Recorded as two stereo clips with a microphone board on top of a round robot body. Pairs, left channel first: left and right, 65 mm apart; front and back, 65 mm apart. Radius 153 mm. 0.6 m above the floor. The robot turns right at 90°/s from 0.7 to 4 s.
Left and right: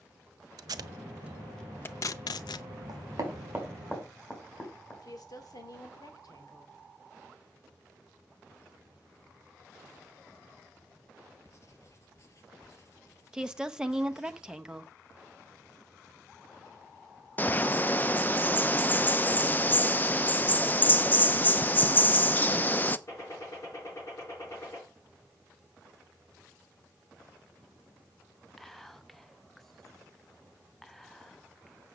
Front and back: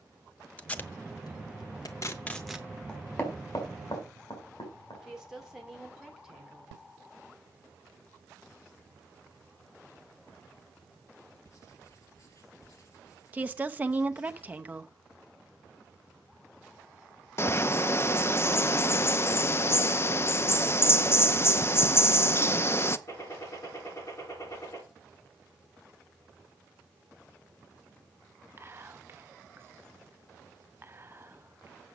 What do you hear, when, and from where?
0.6 s tape being pulled: 70° right, 0.5 m; by 2.7 s 105° left, 0.5 m
2.9 s knocking: 80° right, 4.5 m; by 4.9 s 20° left, 4.5 m
5.0 s a woman speaking: 95° left, 3 m
11.4 s writing: 45° left, 3 m
13.3 s a woman speaking: 155° right, 1.1 m
17.4 s a bird: 35° left, 0.9 m
23.1 s a gunshot: 50° left, 6.5 m
28.6 s whispering: 175° left, 0.7 m